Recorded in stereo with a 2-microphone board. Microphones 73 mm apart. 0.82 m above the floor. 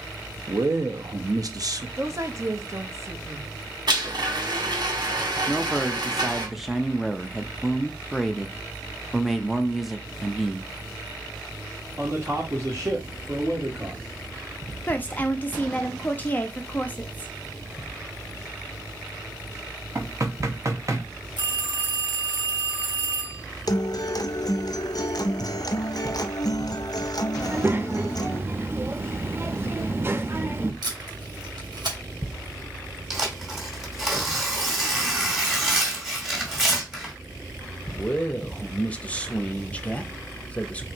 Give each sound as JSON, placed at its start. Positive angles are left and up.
{"t": 0.5, "sound": "a man speaking", "side_deg": -50, "distance_m": 0.8}
{"t": 2.0, "sound": "a woman speaking", "side_deg": -40, "distance_m": 0.8}
{"t": 3.9, "sound": "a blender", "side_deg": -70, "distance_m": 1.7}
{"t": 5.5, "sound": "a man speaking", "side_deg": 0, "distance_m": 0.5}
{"t": 12.0, "sound": "a man speaking", "side_deg": -35, "distance_m": 1.5}
{"t": 14.9, "sound": "a woman speaking", "side_deg": 20, "distance_m": 0.9}
{"t": 19.9, "sound": "knocking", "side_deg": -40, "distance_m": 1.0}
{"t": 21.4, "sound": "a phone ringing", "side_deg": -80, "distance_m": 2.5}
{"t": 23.7, "sound": "a guitar", "side_deg": 55, "distance_m": 0.5}
{"t": 27.4, "sound": "a child speaking", "side_deg": -30, "distance_m": 0.6}
{"t": 30.8, "sound": "tape being pulled", "side_deg": -65, "distance_m": 1.7}
{"t": 33.1, "sound": "tearing paper", "side_deg": -5, "distance_m": 2.0}
{"t": 38.0, "sound": "a man speaking", "side_deg": 20, "distance_m": 0.6}